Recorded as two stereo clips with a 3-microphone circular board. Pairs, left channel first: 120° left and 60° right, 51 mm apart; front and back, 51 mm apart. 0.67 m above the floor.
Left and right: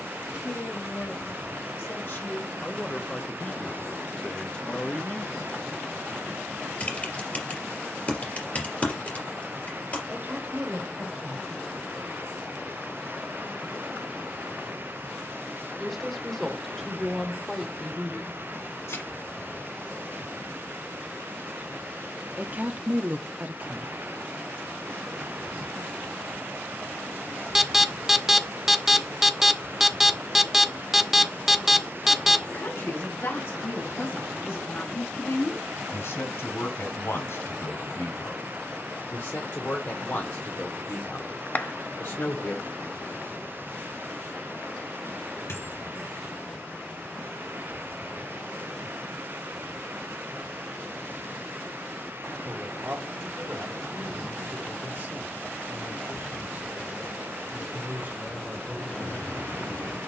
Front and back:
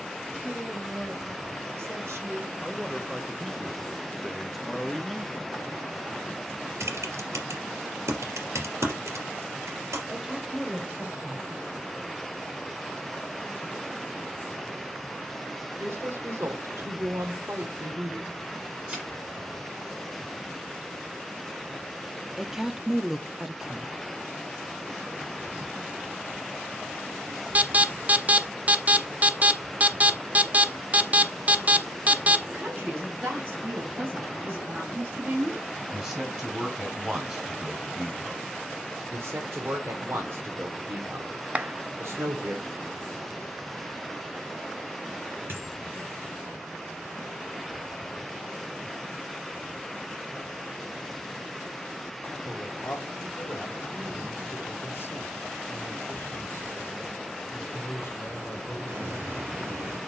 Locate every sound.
0.4 s a woman speaking: 125° left, 3 m; by 2.5 s 165° left, 3 m
2.6 s a man speaking: 85° left, 0.8 m
6.8 s typing on a keyboard: straight behind, 2.5 m
10.1 s a woman speaking: 110° right, 2.5 m
15.8 s a woman speaking: 155° right, 1.9 m
18.9 s a thud: 110° left, 3 m
22.4 s a woman speaking: 100° right, 0.7 m
27.6 s an alarm: 135° right, 0.7 m
32.5 s a woman speaking: 120° left, 4.5 m
35.9 s a man speaking: 105° left, 4.5 m
39.1 s a man speaking: 150° left, 1.7 m
41.5 s a clap: 140° left, 0.6 m
45.5 s a dropped coin: 140° left, 4.5 m
52.5 s a man speaking: 35° right, 1.7 m
58.9 s a hiss: 160° left, 1.5 m